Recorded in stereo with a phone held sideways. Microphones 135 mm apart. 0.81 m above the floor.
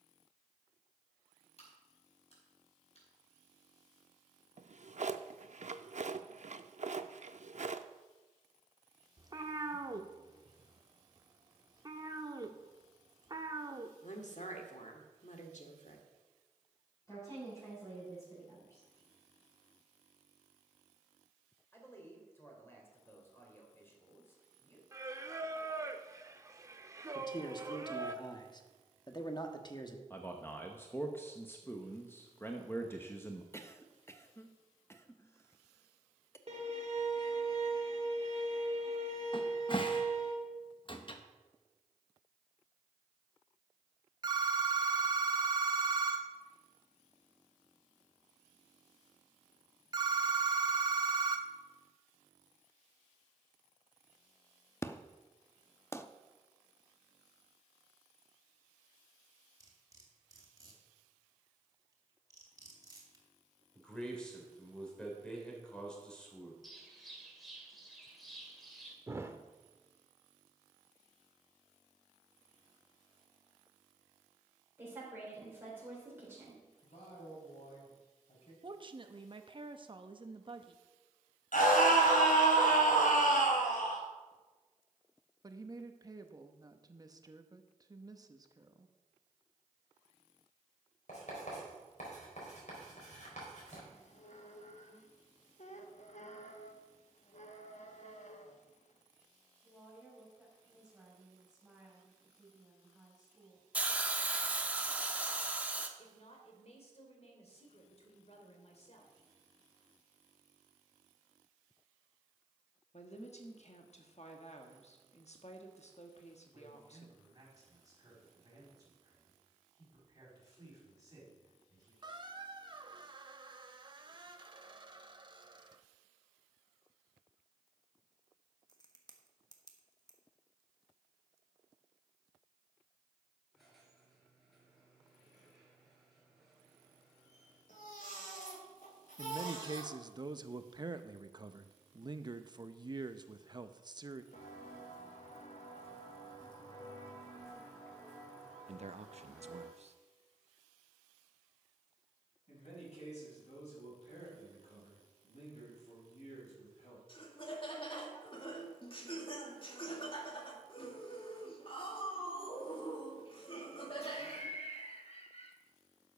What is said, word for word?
I'm sorry for him, muttered Ginfred. D'Artagnan translated this for the others. I believe, toward the last of those audio visuals, you... The tears flew to my eyes, but they were not the tears of... I bought knives, forks and spoons, granite-ware dishes, and... grave symptom was that they had caused a swoon. They separated and fled towards the kitchen. Goodbye, old boy. Fortunately, my parasol is in the buggy. But he made it payable not to Mister but to Missus Carroll. By limiting camp to five hours, in spite of the slow pace of the officer, Maximus heard of the vandals returning. He prepared to flee from the city. In many cases, those who apparently recovered lingered for years with health serious. And their options worse. In many cases, those who apparently recovered lingered for years with health.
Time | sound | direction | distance
1.6 | a crack | 50° left (ahead or behind) | 4.5 m
4.6 | a drawer | 60° right (ahead or behind) | 0.5 m
9.2 | a cat meowing | 30° right (ahead or behind) | 0.8 m
14.0 | a woman speaking | 60° left (ahead or behind) | 1.7 m
17.1 | a woman speaking | 25° left (ahead or behind) | 6.5 m
21.7 | a man speaking | 20° left (ahead or behind) | 3 m
24.9 | singing | 25° right (ahead or behind) | 0.6 m
27.1 | a man speaking | 35° left (ahead or behind) | 1.2 m
30.1 | a man speaking | 15° left (ahead or behind) | 0.9 m
33.5 | a cough | 20° left (ahead or behind) | 0.8 m
36.5 | a violin | 50° right (ahead or behind) | 1.8 m
39.3 | a cupboard door | 40° left (ahead or behind) | 0.9 m
44.2 | a phone ringing | 35° right (ahead or behind) | 0.9 m
54.8 | an explosion | 20° left (ahead or behind) | 0.5 m
59.6 | cutlery clinking | 25° right (ahead or behind) | 2.5 m
63.8 | a man speaking | 5° left (ahead or behind) | 3.5 m
66.6 | a bird | centre (ahead or behind) | 2.5 m
69.1 | a thud | 20° right (ahead or behind) | 0.8 m
74.8 | a woman speaking | 15° right (ahead or behind) | 3.5 m
76.8 | a man speaking | 55° left (ahead or behind) | 5.5 m
78.6 | a woman speaking | 40° right (ahead or behind) | 0.8 m
81.5 | a scream | 80° left | 4.5 m
85.4 | a woman speaking | 25° right (ahead or behind) | 0.9 m
91.1 | writing | 65° left (ahead or behind) | 4.5 m
93.9 | a squeak | 60° left (ahead or behind) | 0.9 m
99.6 | a woman speaking | 5° right (ahead or behind) | 5.5 m
103.7 | a hiss | 10° right (ahead or behind) | 1.0 m
106.0 | a woman speaking | 50° left (ahead or behind) | 2.5 m
112.9 | a woman speaking | 55° left (ahead or behind) | 1.3 m
116.5 | a man speaking | 30° right (ahead or behind) | 4.5 m
122.0 | a squeak | 35° right (ahead or behind) | 0.6 m
128.7 | a crack | 30° left (ahead or behind) | 1.2 m
133.5 | a squeak | centre (ahead or behind) | 4 m
137.7 | a baby crying | 80° left | 3 m
139.2 | a man speaking | 30° right (ahead or behind) | 0.5 m
144.3 | footsteps | 65° left (ahead or behind) | 1.9 m
148.7 | a man speaking | 55° right (ahead or behind) | 0.6 m
152.5 | a man speaking | 55° left (ahead or behind) | 6 m
157.1 | laughter | 40° left (ahead or behind) | 1.9 m
164.0 | laughter | 50° left (ahead or behind) | 1.2 m